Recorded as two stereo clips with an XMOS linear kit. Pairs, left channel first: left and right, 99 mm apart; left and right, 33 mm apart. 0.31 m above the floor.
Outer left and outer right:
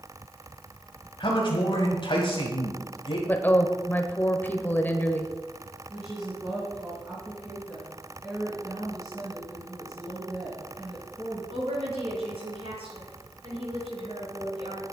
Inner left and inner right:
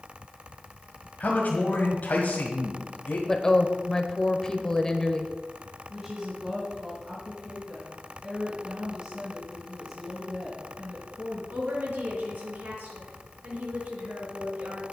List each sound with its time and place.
1.2 s a man speaking: 50° left (ahead or behind), 1.7 m
3.3 s a woman speaking: 20° left (ahead or behind), 1.1 m
5.9 s a woman speaking: 20° right (ahead or behind), 3 m
11.5 s a woman speaking: 65° right (ahead or behind), 4.5 m